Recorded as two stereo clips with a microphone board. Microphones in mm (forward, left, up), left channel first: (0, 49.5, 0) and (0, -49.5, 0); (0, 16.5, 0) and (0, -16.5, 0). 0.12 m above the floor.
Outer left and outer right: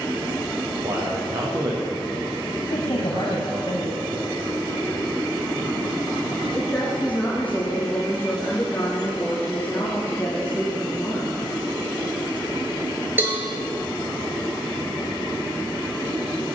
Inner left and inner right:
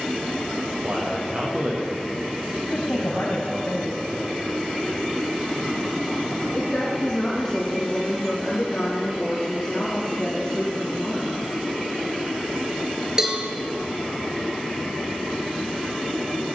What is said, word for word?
Guardandolo. Perché guarda If that is not resulting when he feels undergone anymore, he is not altogether free from harm.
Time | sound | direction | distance
0.8 | a man speaking | 50° right (ahead or behind) | 5 m
2.6 | a man speaking | 55° left (ahead or behind) | 3 m
6.5 | a woman speaking | 15° left (ahead or behind) | 2 m
13.2 | a cowbell | 20° right (ahead or behind) | 2.5 m